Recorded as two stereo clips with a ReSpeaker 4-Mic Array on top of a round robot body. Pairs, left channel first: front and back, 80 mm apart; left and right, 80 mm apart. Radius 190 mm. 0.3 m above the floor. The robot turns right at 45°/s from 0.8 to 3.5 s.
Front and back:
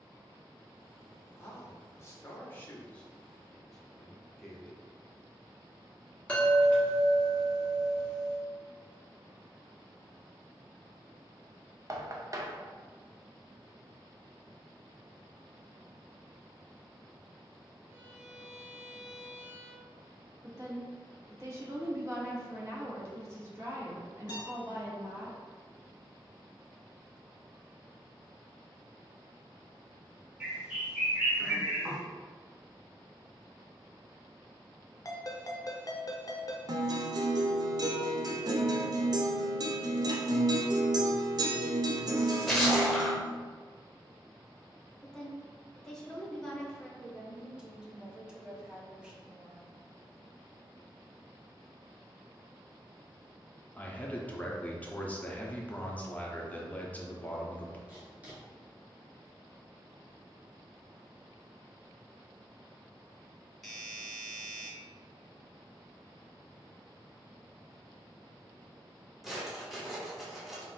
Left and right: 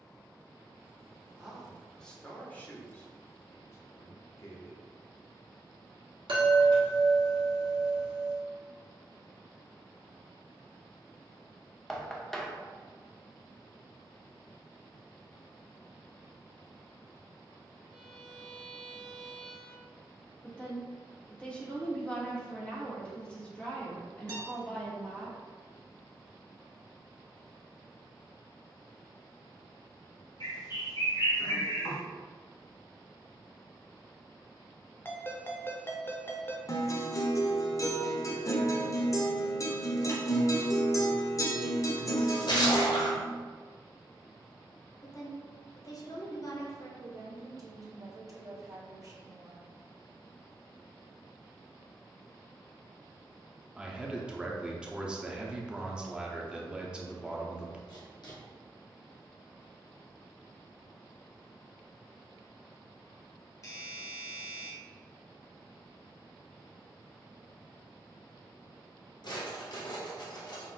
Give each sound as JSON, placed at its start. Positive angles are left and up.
{"t": 1.4, "sound": "a man speaking", "azimuth_deg": -15, "distance_m": 1.3}
{"t": 6.3, "sound": "a chime", "azimuth_deg": -75, "distance_m": 1.2}
{"t": 11.9, "sound": "knocking", "azimuth_deg": 175, "distance_m": 0.9}
{"t": 17.9, "sound": "a violin", "azimuth_deg": -120, "distance_m": 1.8}
{"t": 20.4, "sound": "a woman speaking", "azimuth_deg": 160, "distance_m": 1.7}
{"t": 24.3, "sound": "a guitar", "azimuth_deg": -35, "distance_m": 1.1}
{"t": 30.4, "sound": "a bird", "azimuth_deg": 105, "distance_m": 1.6}
{"t": 35.0, "sound": "a ringtone", "azimuth_deg": 35, "distance_m": 0.7}
{"t": 36.7, "sound": "a guitar", "azimuth_deg": 140, "distance_m": 0.5}
{"t": 42.2, "sound": "a splash", "azimuth_deg": 85, "distance_m": 1.4}
{"t": 45.0, "sound": "a woman speaking", "azimuth_deg": 80, "distance_m": 1.2}
{"t": 47.0, "sound": "a woman speaking", "azimuth_deg": -105, "distance_m": 1.3}
{"t": 53.8, "sound": "a man speaking", "azimuth_deg": -30, "distance_m": 1.0}
{"t": 57.9, "sound": "writing", "azimuth_deg": 110, "distance_m": 1.9}
{"t": 63.6, "sound": "a doorbell", "azimuth_deg": 90, "distance_m": 1.5}
{"t": 69.2, "sound": "a drawer", "azimuth_deg": 95, "distance_m": 1.3}